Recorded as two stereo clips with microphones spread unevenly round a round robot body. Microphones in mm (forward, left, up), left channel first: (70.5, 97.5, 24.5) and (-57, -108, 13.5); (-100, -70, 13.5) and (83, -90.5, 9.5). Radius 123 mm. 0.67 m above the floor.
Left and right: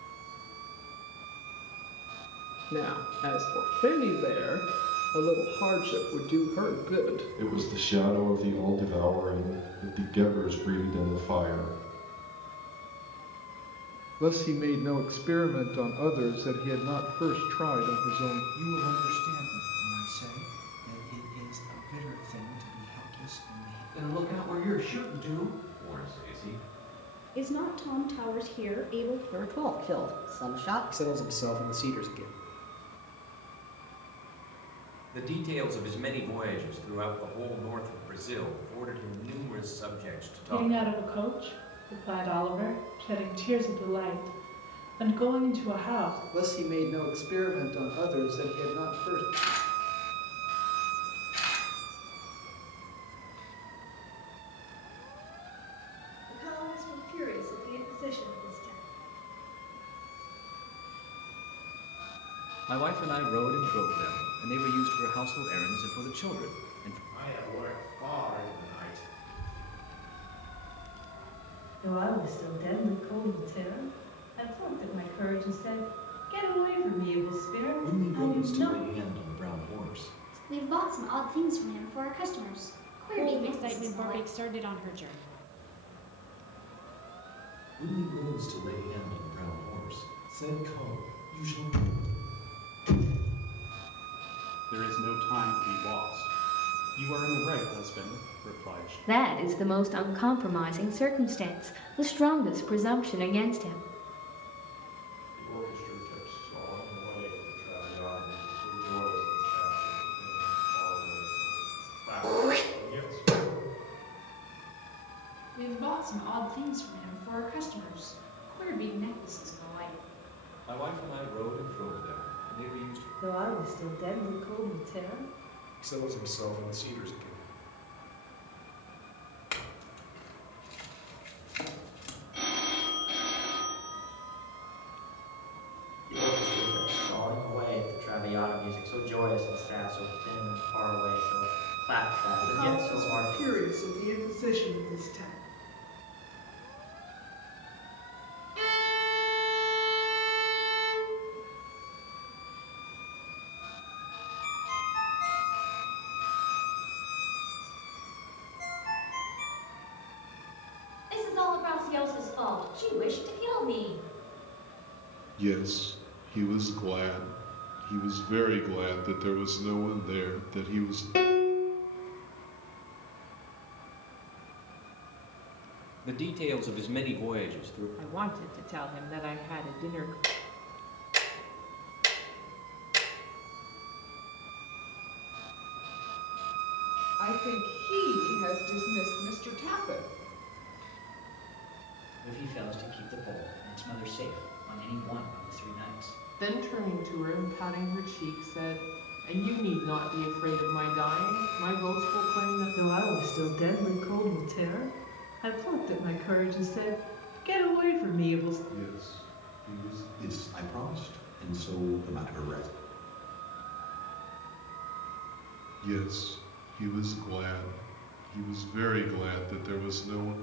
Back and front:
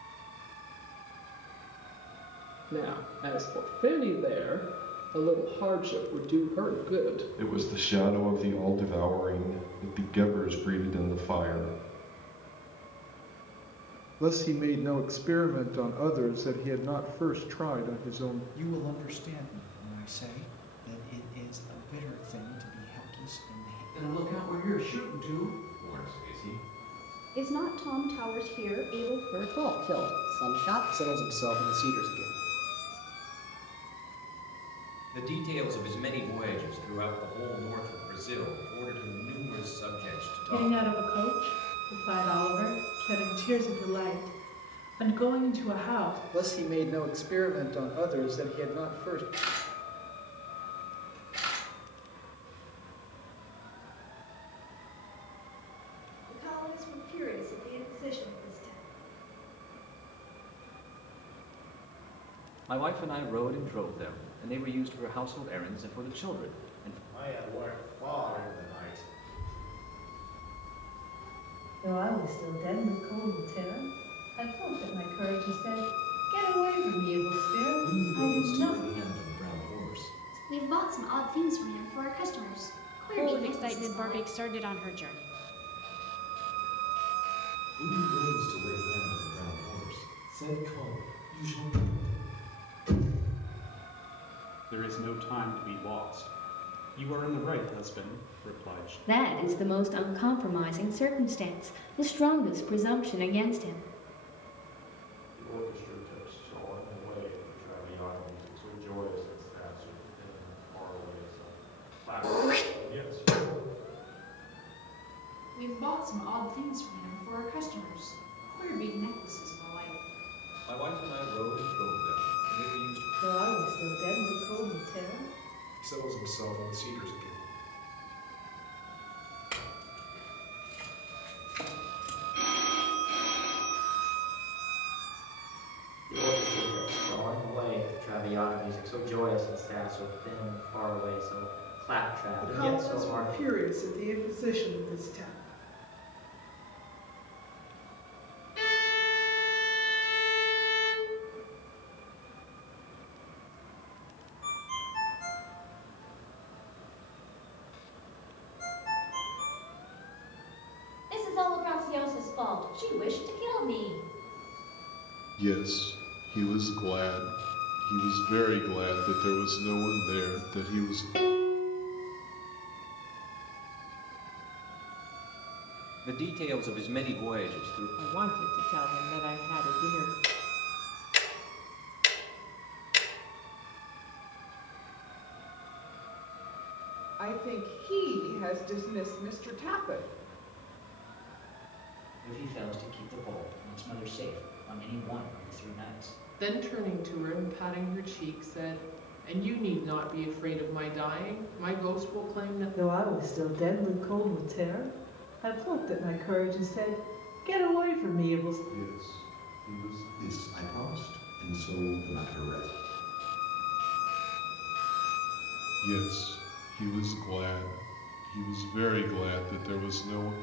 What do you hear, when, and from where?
2.7 s a woman speaking: 15° left, 0.6 m
7.4 s a man speaking: 80° right, 1.2 m
14.2 s a man speaking: 60° right, 0.5 m
18.6 s a man speaking: 150° right, 0.8 m
23.9 s a man speaking: 125° left, 1.9 m
27.4 s a woman speaking: 70° left, 0.9 m
29.3 s a man speaking: 60° right, 0.5 m
30.9 s a man speaking: 50° left, 0.7 m
35.1 s a man speaking: 160° left, 1.4 m
40.5 s a woman speaking: 170° left, 1.7 m
46.3 s a man speaking: 70° right, 0.8 m
49.3 s a camera shutter: 60° left, 1.9 m
56.3 s a woman speaking: 120° left, 2.5 m
62.7 s a man speaking: 70° left, 0.6 m
67.1 s a man speaking: 70° left, 1.4 m
69.2 s a child speaking: 35° left, 1.6 m
71.8 s a woman speaking: 60° left, 2.5 m
77.8 s a man speaking: 145° left, 1.2 m
80.5 s a woman speaking: 170° left, 1.6 m
83.2 s a woman speaking: 95° right, 0.6 m
87.8 s a man speaking: 85° left, 2.5 m
91.7 s a thud: 45° left, 0.8 m
94.7 s a man speaking: 165° right, 0.6 m
99.1 s a woman speaking: 145° left, 0.6 m
105.4 s a man speaking: 75° left, 1.7 m
112.2 s throat clearing: 175° right, 1.0 m
115.6 s a woman speaking: 105° left, 2.0 m
120.7 s a man speaking: 125° left, 1.6 m
123.2 s a woman speaking: 125° left, 1.6 m
125.8 s a man speaking: 30° left, 1.3 m
129.5 s a clink: 50° left, 1.3 m
132.3 s a phone ringing: 150° left, 2.5 m
136.1 s a man speaking: 45° left, 2.5 m
142.4 s a woman speaking: 45° left, 2.5 m
148.6 s a violin: straight behind, 0.8 m
154.4 s a ringtone: 115° left, 1.1 m
161.1 s a woman speaking: 65° left, 3 m
165.4 s a man speaking: 145° right, 0.6 m
171.2 s a piano: 115° left, 0.9 m
176.0 s a man speaking: 75° left, 0.7 m
178.0 s a woman speaking: 50° right, 0.5 m
180.2 s ticking: 160° left, 0.6 m
187.2 s a woman speaking: 60° left, 1.0 m
192.2 s a man speaking: 90° left, 2 m
196.4 s a woman speaking: 20° right, 1.1 m
202.8 s a woman speaking: 65° left, 1.2 m
208.7 s a man speaking: 75° left, 1.3 m
210.2 s a man speaking: 155° left, 2 m
215.8 s a man speaking: 135° right, 0.8 m